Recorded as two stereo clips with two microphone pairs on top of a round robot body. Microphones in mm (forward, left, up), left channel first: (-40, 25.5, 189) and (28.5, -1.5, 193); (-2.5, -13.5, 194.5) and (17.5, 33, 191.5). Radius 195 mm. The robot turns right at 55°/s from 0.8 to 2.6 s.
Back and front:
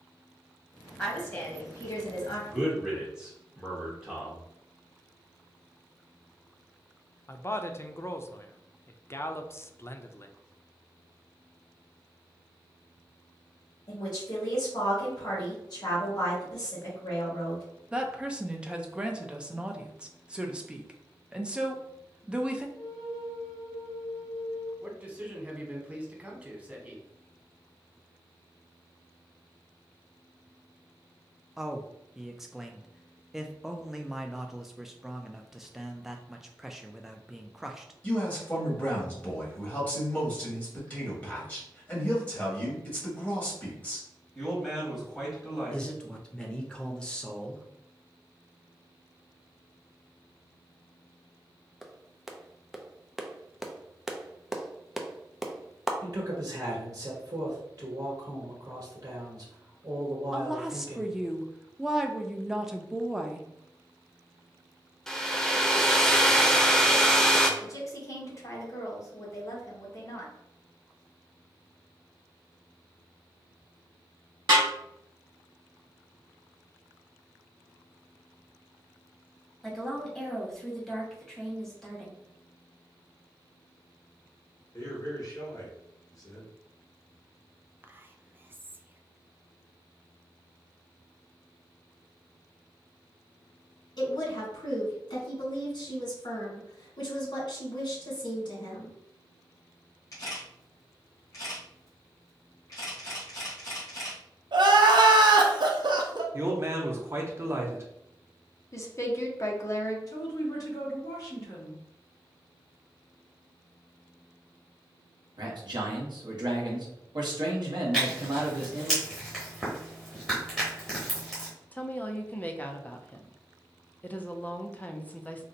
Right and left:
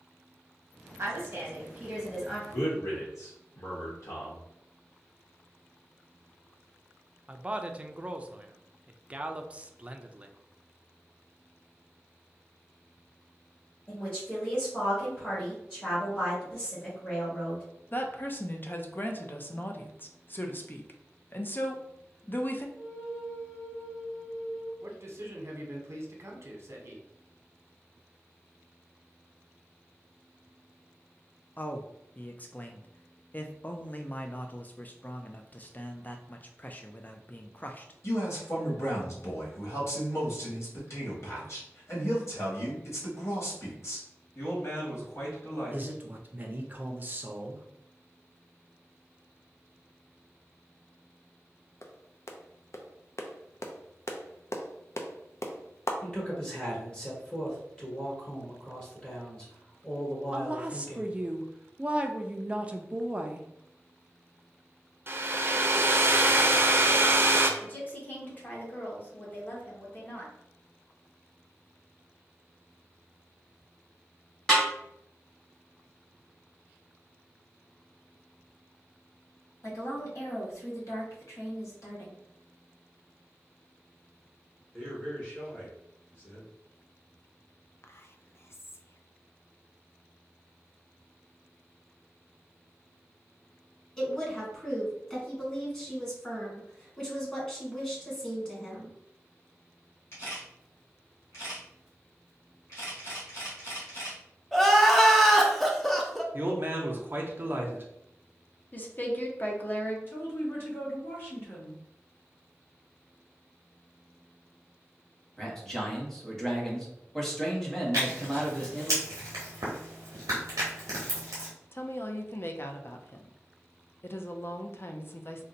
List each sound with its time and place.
1.0 s a woman speaking: 85° left, 1.6 m; by 2.4 s 160° left, 1.6 m
2.5 s a man speaking: 115° right, 1.1 m; by 4.5 s 110° right, 1.1 m
7.3 s a man speaking: 120° left, 0.5 m
13.9 s a woman speaking: 175° right, 1.5 m
17.9 s a woman speaking: 95° right, 0.7 m
22.8 s a flute: 165° right, 1.9 m
24.8 s a man speaking: 50° left, 1.0 m
31.6 s a man speaking: 110° right, 0.5 m
38.0 s a man speaking: 135° right, 1.8 m
44.4 s a man speaking: 120° right, 1.7 m
45.7 s a man speaking: 90° left, 0.7 m
51.8 s a clap: 110° right, 0.6 m
56.0 s a man speaking: 50° right, 1.4 m
60.3 s a woman speaking: 65° left, 0.6 m
65.1 s a hair dryer: 80° left, 0.7 m
67.6 s a woman speaking: 165° right, 1.4 m
74.5 s a snare drum: 35° right, 0.6 m
79.6 s a woman speaking: 115° right, 1.5 m
84.7 s a man speaking: 170° right, 1.5 m
87.8 s whispering: 80° right, 0.6 m
94.0 s a woman speaking: 170° left, 1.8 m
100.1 s a camera shutter: 150° right, 1.3 m
104.5 s crying: 25° right, 0.6 m
106.3 s a man speaking: 30° left, 0.8 m
108.7 s a woman speaking: 165° right, 0.9 m
110.1 s a woman speaking: 160° right, 1.6 m
115.4 s a man speaking: 30° right, 1.2 m
117.9 s tearing paper: 70° left, 0.6 m
121.7 s a woman speaking: 140° right, 0.6 m